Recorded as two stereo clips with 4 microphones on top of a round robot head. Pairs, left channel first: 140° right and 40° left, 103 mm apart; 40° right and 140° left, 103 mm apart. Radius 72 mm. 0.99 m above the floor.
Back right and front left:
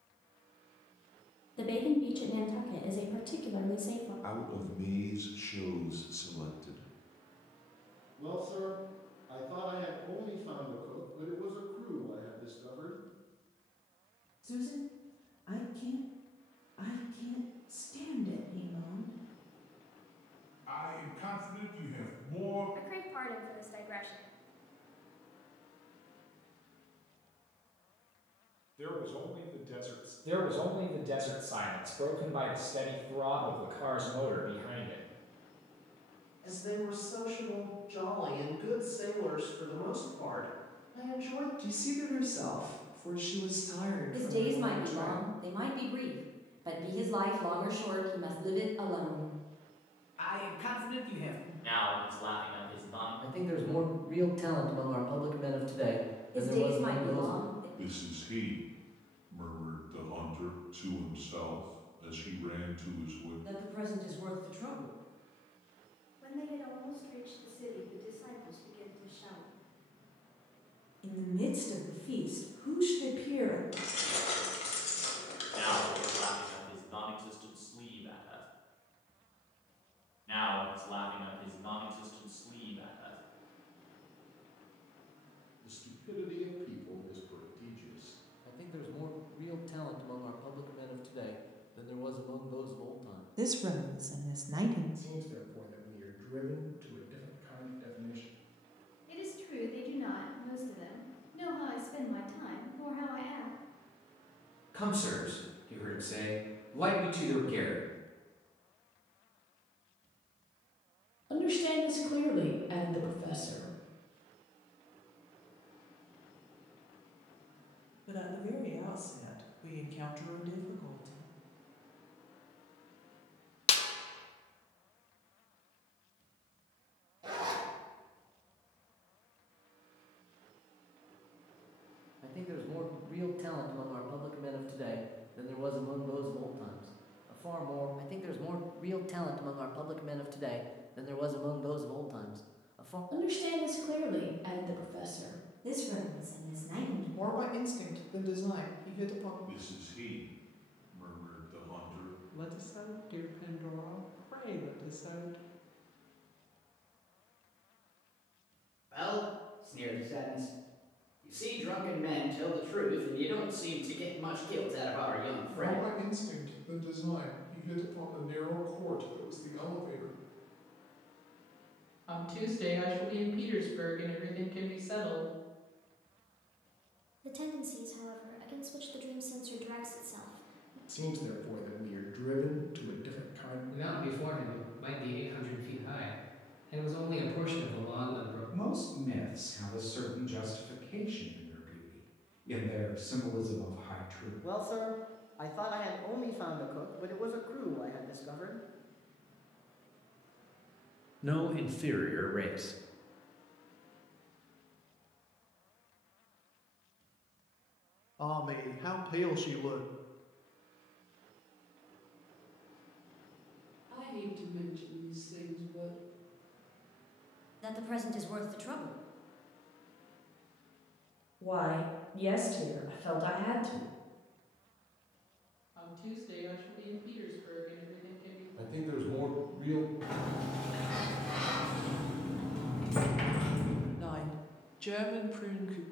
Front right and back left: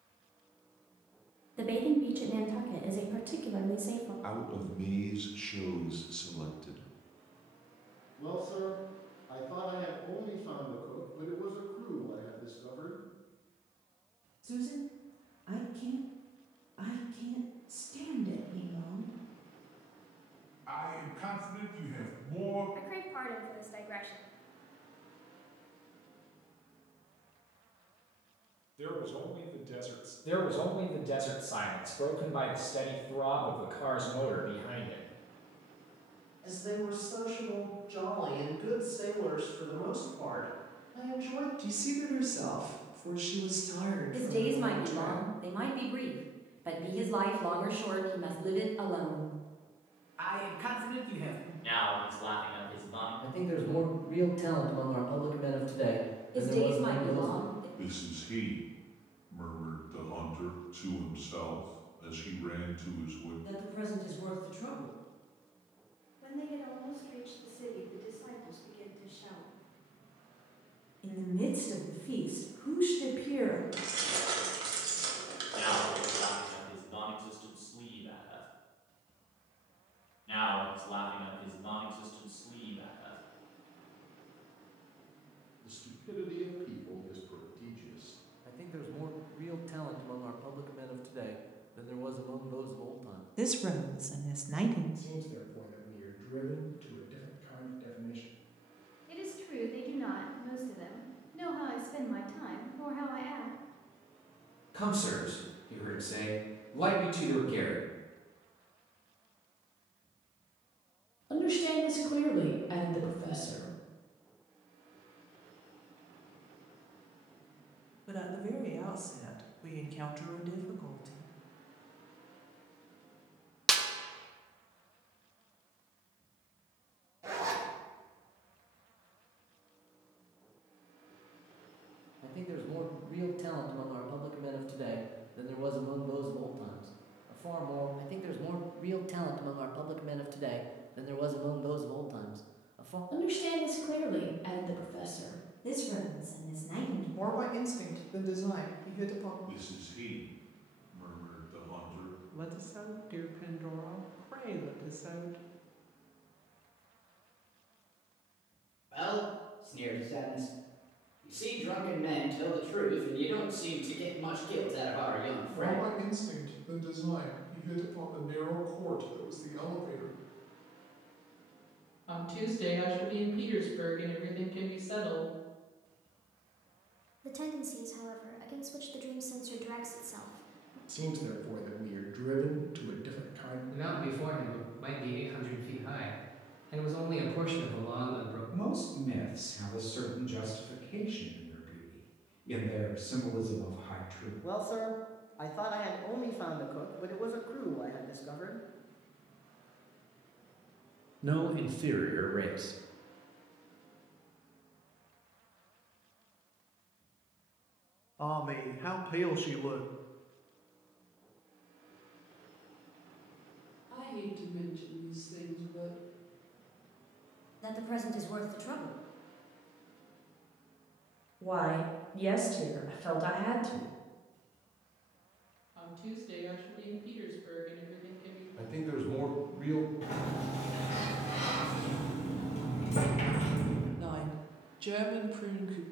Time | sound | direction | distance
1.6 | a woman speaking | 150° right | 0.9 m
4.2 | a man speaking | 115° right | 0.8 m
8.2 | a man speaking | 15° left | 1.6 m
14.4 | a woman speaking | 170° left | 0.9 m
20.7 | a man speaking | 135° right | 1.7 m
22.8 | a woman speaking | 90° right | 0.6 m
28.8 | a man speaking | 145° left | 0.9 m
30.2 | a man speaking | straight ahead | 0.6 m
36.4 | a woman speaking | 155° right | 2 m
41.6 | a woman speaking | 145° left | 1.2 m
44.1 | a woman speaking | 75° left | 0.9 m
50.2 | a man speaking | 150° right | 1.2 m
51.6 | a man speaking | 70° right | 2 m
53.2 | a man speaking | 55° right | 1.4 m
56.3 | a woman speaking | 105° left | 1.2 m
57.8 | a man speaking | 20° left | 1.4 m
63.4 | a woman speaking | 40° right | 1.7 m
66.2 | a woman speaking | 60° right | 1.7 m
71.0 | a woman speaking | 115° right | 1.2 m
73.7 | keys jangling | 165° right | 0.8 m
75.5 | a man speaking | 50° right | 1.5 m
80.3 | a man speaking | 75° right | 2 m
85.6 | a man speaking | 140° right | 1.1 m
88.5 | a man speaking | 155° right | 0.7 m
93.4 | a woman speaking | 60° left | 0.5 m
95.0 | a man speaking | 25° right | 1.6 m
99.1 | a woman speaking | 120° right | 1.1 m
104.7 | a man speaking | 70° right | 1.4 m
111.3 | a woman speaking | 95° right | 1.3 m
118.1 | a woman speaking | 125° right | 1.0 m
123.7 | a snare drum | 125° right | 0.5 m
127.2 | a zipper | 80° left | 0.8 m
132.2 | a man speaking | 115° left | 0.6 m
138.0 | a man speaking | 135° left | 0.6 m
143.1 | a woman speaking | 10° right | 1.3 m
145.6 | a woman speaking | 5° right | 1.3 m
147.2 | a woman speaking | 100° right | 0.9 m
149.5 | a man speaking | 110° left | 1.3 m
152.3 | a woman speaking | 155° right | 0.8 m
158.9 | a man speaking | 65° right | 1.9 m
165.5 | a woman speaking | 170° right | 1.7 m
172.1 | a woman speaking | 60° right | 1.9 m
177.2 | a woman speaking | 80° left | 0.6 m
180.9 | a man speaking | 175° right | 0.9 m
183.7 | a man speaking | 140° right | 1.0 m
188.5 | a man speaking | 60° right | 2.0 m
194.4 | a man speaking | 90° right | 0.6 m
201.2 | a man speaking | 125° left | 0.6 m
208.2 | a man speaking | 105° right | 0.5 m
213.9 | a woman speaking | straight ahead | 1.5 m
217.6 | a woman speaking | 50° right | 0.7 m
221.4 | a woman speaking | 125° right | 1.2 m
225.8 | a woman speaking | 170° left | 1.6 m
228.6 | a man speaking | 60° left | 1.1 m
230.0 | a sliding door | 55° right | 0.8 m
234.0 | a woman speaking | 140° left | 0.7 m